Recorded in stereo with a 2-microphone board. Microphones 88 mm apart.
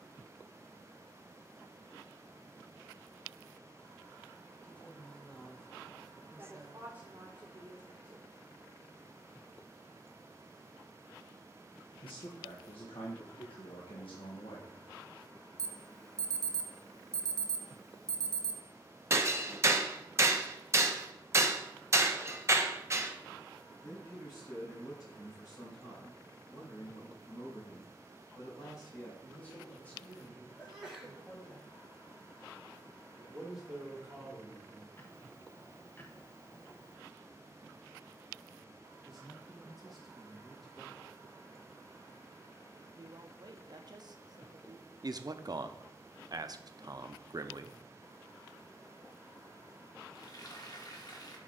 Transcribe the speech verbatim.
He slipped back. It was a kind of patriarch in his own way. Then Peter stood and looked at him for some time, wondering what would come over him. But at last he asked, what is the calling? There's nothing else to do. You won't wait, Duchess. Is what gone? Asked Tom grimly.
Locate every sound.
4.6 s a woman speaking: 20° left (ahead or behind), 1.6 m; by 6.9 s 65° right (ahead or behind), 0.5 m
6.4 s a woman speaking: 15° right (ahead or behind), 3.5 m
12.0 s a man speaking: 85° left, 1.3 m
15.6 s an alarm: 40° right (ahead or behind), 0.6 m
19.1 s hammering: 30° right (ahead or behind), 0.8 m
23.8 s a man speaking: 50° left (ahead or behind), 5 m
29.2 s a man speaking: 20° left (ahead or behind), 2.5 m
30.6 s a sneeze: 10° right (ahead or behind), 4 m
33.2 s a man speaking: 5° right (ahead or behind), 3.5 m
34.9 s ticking: 25° left (ahead or behind), 1.0 m
39.0 s a man speaking: centre (ahead or behind), 1.0 m
43.0 s a woman speaking: 50° right (ahead or behind), 0.6 m
45.0 s a man speaking: 50° right (ahead or behind), 0.6 m
50.1 s frying: 50° left (ahead or behind), 1.3 m